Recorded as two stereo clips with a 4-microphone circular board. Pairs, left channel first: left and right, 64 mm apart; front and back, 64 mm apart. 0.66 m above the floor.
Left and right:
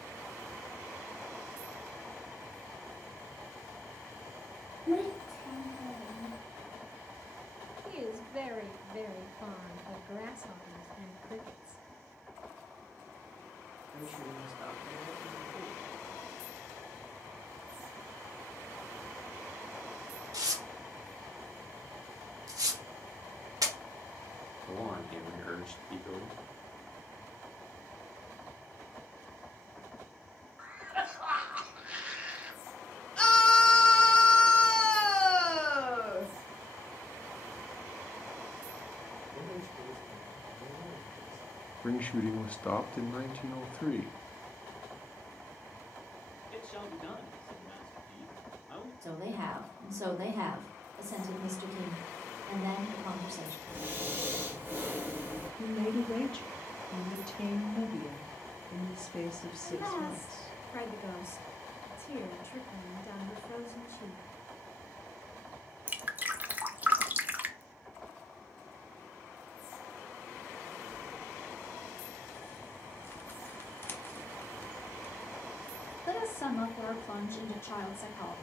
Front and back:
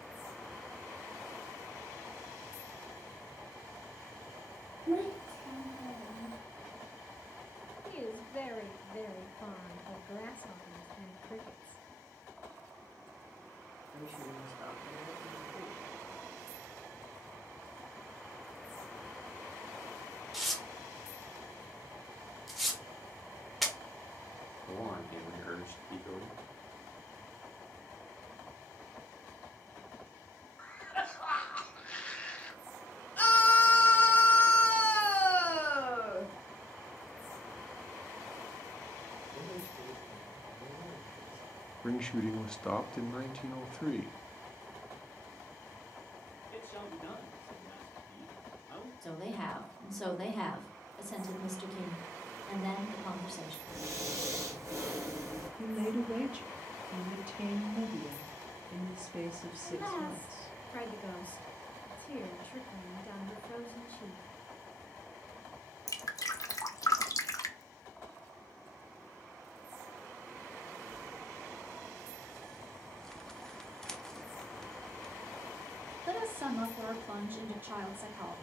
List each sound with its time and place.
4.9 s a child speaking: 170° right, 1.2 m; by 6.4 s 165° left, 0.6 m
7.8 s a woman speaking: 35° right, 0.7 m
13.9 s a man speaking: 165° right, 1.7 m
20.3 s tearing paper: 90° right, 1.1 m
24.7 s a man speaking: 15° left, 1.1 m
30.6 s a cough: 50° right, 0.6 m
33.2 s a scream: 30° left, 1.0 m
39.2 s a man speaking: 115° right, 3 m
41.8 s a man speaking: 60° left, 0.5 m
46.5 s a man speaking: 30° left, 1.0 m
49.0 s a woman speaking: 85° right, 1.8 m
53.7 s breathing: 140° right, 2 m
55.6 s a woman speaking: 150° left, 0.8 m
59.6 s a woman speaking: 55° left, 0.9 m
65.9 s dripping: 30° right, 0.5 m
70.9 s crumpling: 75° left, 0.9 m
76.1 s a woman speaking: 130° left, 0.9 m